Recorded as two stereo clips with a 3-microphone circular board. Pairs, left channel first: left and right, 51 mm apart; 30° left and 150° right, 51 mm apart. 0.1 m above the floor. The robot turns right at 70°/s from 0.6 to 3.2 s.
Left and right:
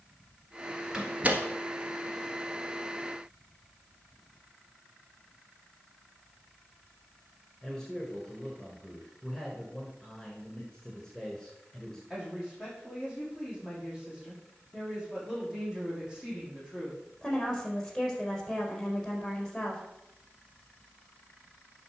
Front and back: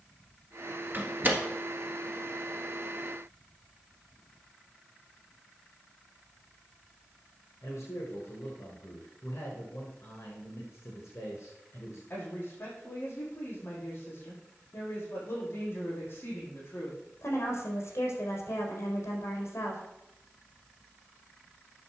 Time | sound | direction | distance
0.9 | a door slam | 160° right | 1.6 m
7.6 | a man speaking | 10° left | 7 m
12.1 | a woman speaking | 15° right | 6.5 m
17.2 | a woman speaking | 5° left | 4 m